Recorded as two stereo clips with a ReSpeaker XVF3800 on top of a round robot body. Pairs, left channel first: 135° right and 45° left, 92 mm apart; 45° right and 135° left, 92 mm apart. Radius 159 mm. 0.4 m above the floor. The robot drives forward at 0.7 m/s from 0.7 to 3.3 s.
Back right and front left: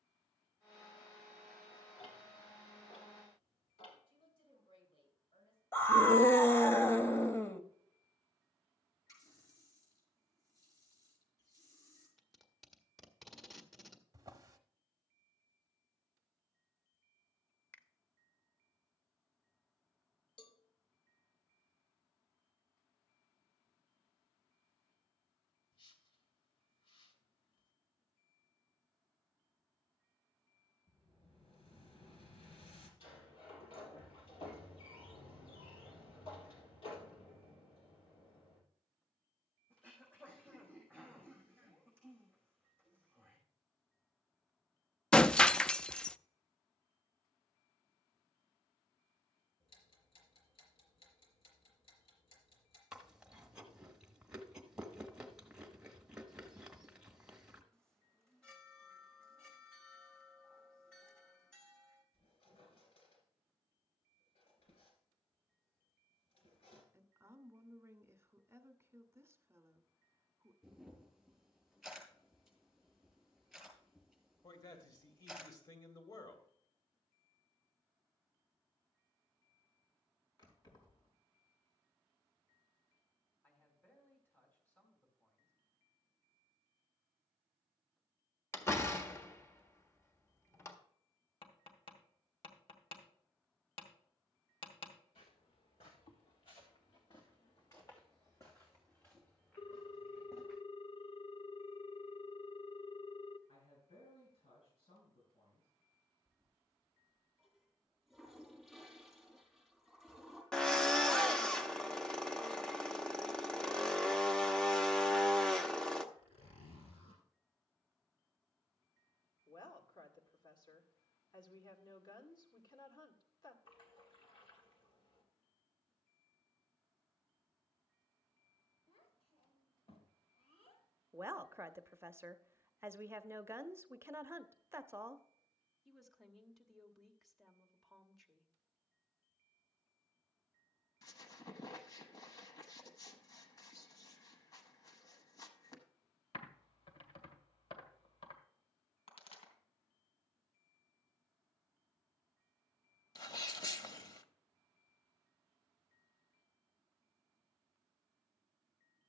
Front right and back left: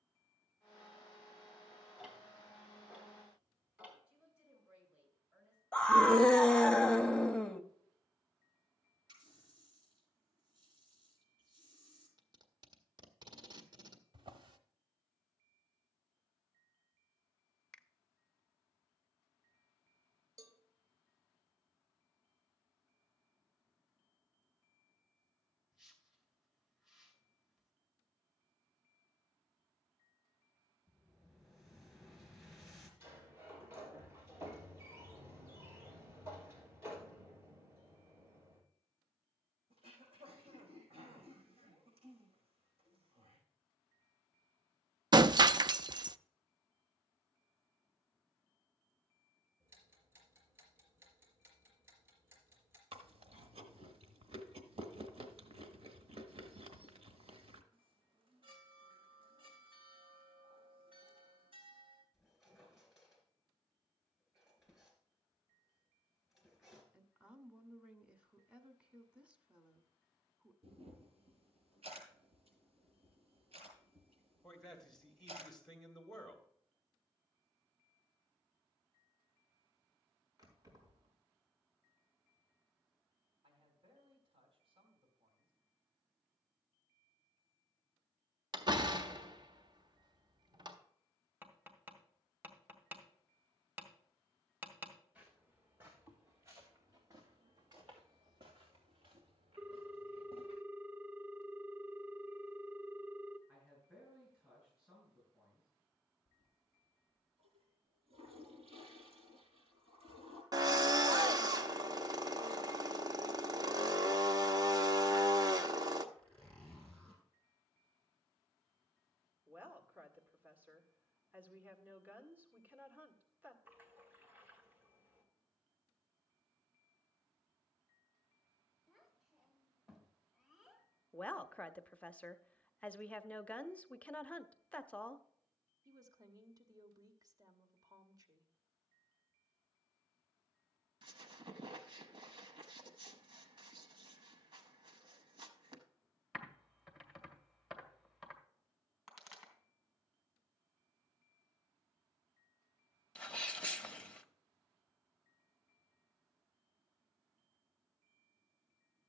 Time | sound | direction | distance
2.0 | ticking | 140° right | 3 m
4.1 | a woman speaking | 145° right | 6 m
5.7 | a scream | 110° right | 1.3 m
9.1 | a running tap | 175° left | 5.5 m
12.2 | tape being pulled | 135° left | 1.5 m
14.1 | a drawer | 100° left | 0.8 m
17.7 | a finger snap | 110° right | 1.0 m
20.4 | a cowbell | 170° right | 0.8 m
25.7 | a whoosh | 140° right | 2.5 m
30.9 | an explosion | 135° right | 3.5 m
33.0 | a sliding door | 160° right | 3.5 m
39.7 | throat clearing | 150° left | 5 m
45.1 | breaking glass | 150° left | 0.5 m
49.6 | ticking | 155° right | 4.5 m
52.9 | chewing | 130° left | 1.3 m
57.7 | a chime | 145° left | 3 m
62.1 | a squeak | 135° right | 3.5 m
66.9 | a woman speaking | 70° left | 1.4 m
70.6 | a camera shutter | 135° left | 5 m
74.4 | a man speaking | 130° right | 1.7 m
80.4 | keys jangling | 175° right | 4 m
83.4 | a man speaking | 155° left | 3.5 m
88.5 | a door slam | 165° left | 1.7 m
91.4 | tapping | 155° right | 2 m
95.2 | footsteps | 150° right | 3 m
99.6 | a ringtone | 155° right | 0.7 m
103.5 | a man speaking | 140° right | 6.5 m
106.2 | a toilet flushing | 140° left | 6.5 m
110.5 | a drill | 145° left | 1.3 m
116.2 | a zipper | 125° right | 5.5 m
119.5 | a woman speaking | 160° right | 2 m
123.7 | a splash | 155° right | 2.5 m
128.9 | a child speaking | 140° right | 2 m
131.1 | a woman speaking | 15° left | 0.8 m
135.8 | a woman speaking | 135° left | 1.7 m
141.0 | a squeak | 170° left | 0.8 m
146.3 | typing on a keyboard | 135° right | 1.9 m
149.1 | a pop | 135° right | 3 m
153.2 | a sneeze | 115° right | 1.3 m